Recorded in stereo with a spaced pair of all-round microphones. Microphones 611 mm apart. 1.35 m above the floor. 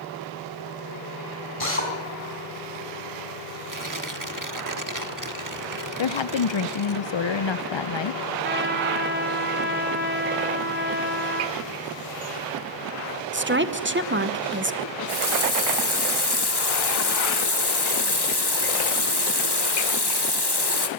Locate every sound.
1.6 s a drill: 65° left (ahead or behind), 4.5 m
3.7 s tearing paper: 35° right (ahead or behind), 1.3 m
6.0 s a woman speaking: 50° left (ahead or behind), 0.5 m
8.4 s a trumpet: 20° right (ahead or behind), 3.5 m
13.3 s a woman speaking: 20° right (ahead or behind), 0.9 m
14.8 s a running tap: 40° left (ahead or behind), 1.7 m